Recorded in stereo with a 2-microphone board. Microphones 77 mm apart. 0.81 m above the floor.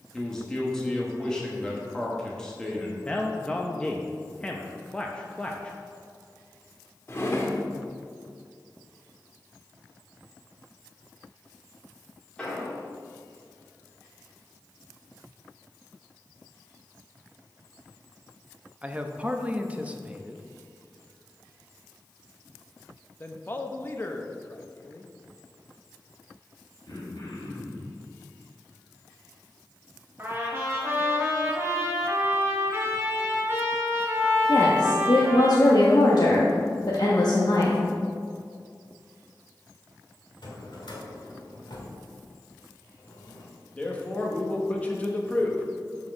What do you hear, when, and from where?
0.1 s a man speaking: 10° left (ahead or behind), 1.2 m
3.0 s a man speaking: 10° left (ahead or behind), 0.6 m
7.1 s a drawer: 35° left (ahead or behind), 1.2 m
12.4 s an explosion: 15° left (ahead or behind), 2 m
18.8 s a man speaking: 15° right (ahead or behind), 0.6 m
23.2 s a man speaking: 25° left (ahead or behind), 0.7 m
26.9 s throat clearing: 60° left (ahead or behind), 1.8 m
30.2 s a trumpet: 30° right (ahead or behind), 1.8 m
34.5 s a woman speaking: 55° left (ahead or behind), 1.0 m
40.4 s a drawer: 75° left (ahead or behind), 1.5 m
43.8 s a man speaking: 20° left (ahead or behind), 1.3 m